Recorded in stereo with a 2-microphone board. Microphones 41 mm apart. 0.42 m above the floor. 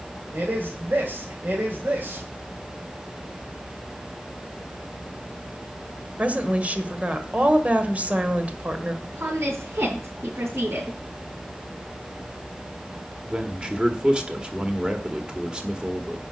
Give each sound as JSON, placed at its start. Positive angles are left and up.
{"t": 0.3, "sound": "a man speaking", "side_deg": -50, "distance_m": 2.0}
{"t": 6.2, "sound": "a woman speaking", "side_deg": -35, "distance_m": 1.5}
{"t": 9.0, "sound": "a woman speaking", "side_deg": -75, "distance_m": 4.5}
{"t": 13.2, "sound": "a man speaking", "side_deg": -20, "distance_m": 1.6}